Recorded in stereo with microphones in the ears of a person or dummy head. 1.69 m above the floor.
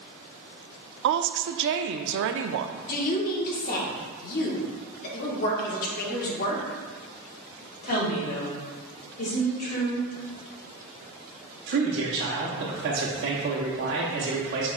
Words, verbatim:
Ask Sir James or anyone. Do you mean to say, you, that your work is a traitor's work? Tell me, though, isn't it true? True, dear child, the professor thankfully replied as he replaced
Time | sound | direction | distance
1.0 | a woman speaking | 60° right (ahead or behind) | 0.5 m
2.9 | a woman speaking | 45° left (ahead or behind) | 1.5 m
7.8 | a woman speaking | 55° left (ahead or behind) | 2 m
11.7 | a man speaking | 60° right (ahead or behind) | 1.2 m